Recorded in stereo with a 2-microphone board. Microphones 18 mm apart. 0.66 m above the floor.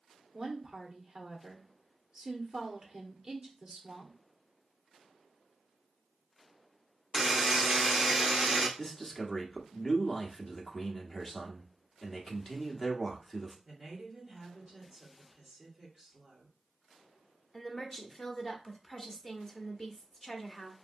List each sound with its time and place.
0.3 s a woman speaking: 40° right (ahead or behind), 1.4 m
7.1 s a buzzer: 35° right (ahead or behind), 1.4 m
8.8 s a man speaking: 5° left (ahead or behind), 1.0 m
13.7 s a woman speaking: 45° right (ahead or behind), 1.8 m
17.5 s a woman speaking: 25° left (ahead or behind), 0.9 m